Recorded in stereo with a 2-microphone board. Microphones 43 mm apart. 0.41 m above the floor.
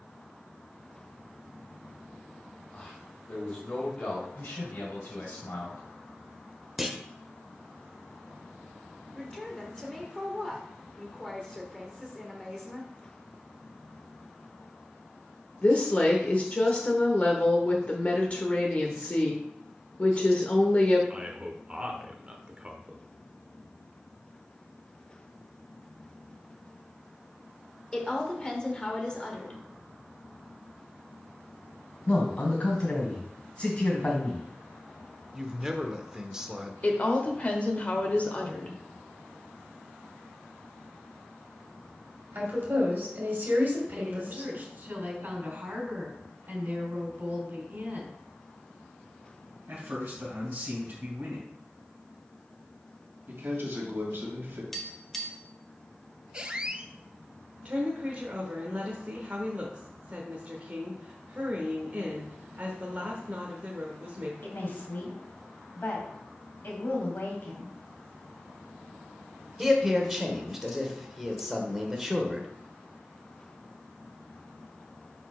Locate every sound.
2.7 s a man speaking: 35° left (ahead or behind), 2.5 m
4.3 s a man speaking: 60° left (ahead or behind), 2.5 m
6.8 s a clunk: 5° right (ahead or behind), 0.7 m
9.2 s a woman speaking: 5° left (ahead or behind), 1.4 m
15.6 s a woman speaking: 35° left (ahead or behind), 0.8 m
21.1 s a man speaking: 25° right (ahead or behind), 1.0 m
27.9 s a woman speaking: 20° left (ahead or behind), 1.1 m
32.1 s a man speaking: 30° left (ahead or behind), 2 m
35.3 s a man speaking: 15° right (ahead or behind), 0.7 m
36.8 s a woman speaking: 35° left (ahead or behind), 1.2 m
42.4 s a woman speaking: 50° right (ahead or behind), 2.5 m
43.9 s a woman speaking: 55° right (ahead or behind), 3 m
49.7 s a man speaking: 55° right (ahead or behind), 2 m
53.3 s a man speaking: 55° right (ahead or behind), 2 m
54.7 s tapping: 5° left (ahead or behind), 1.1 m
56.3 s a squeak: 20° right (ahead or behind), 0.6 m
57.6 s a woman speaking: 35° right (ahead or behind), 0.9 m
64.4 s a woman speaking: 60° left (ahead or behind), 2 m
69.6 s a man speaking: 5° right (ahead or behind), 1.2 m